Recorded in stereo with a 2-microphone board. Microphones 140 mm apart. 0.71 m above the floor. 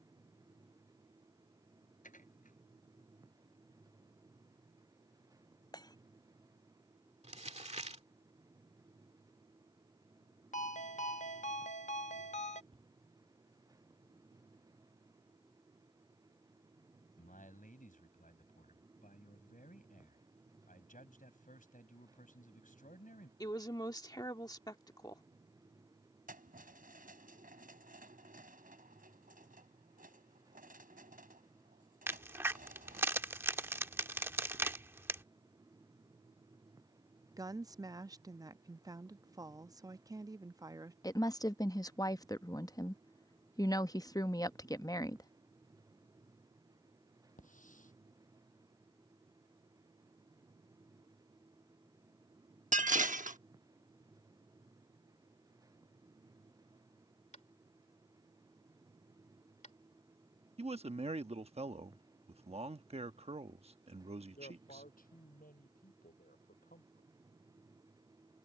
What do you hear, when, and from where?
2.0 s dishes clattering: 65° left (ahead or behind)
5.7 s breaking glass: 30° left (ahead or behind)
7.2 s crumpling: 50° right (ahead or behind)
10.5 s a ringtone: 60° left (ahead or behind)
12.7 s a cupboard door: 35° right (ahead or behind)
17.2 s a man speaking: 75° left (ahead or behind)
23.4 s a woman speaking: 30° left (ahead or behind)
26.3 s keys jangling: 85° right
32.1 s a crack: 15° right (ahead or behind)
37.4 s a woman speaking: 25° right (ahead or behind)
41.0 s a woman speaking: 25° left (ahead or behind)
47.4 s a hiss: 65° left (ahead or behind)
52.7 s dishes clattering: 65° right (ahead or behind)
57.3 s tapping: 55° left (ahead or behind)
60.6 s a man speaking: 45° right (ahead or behind)
64.4 s a man speaking: 85° left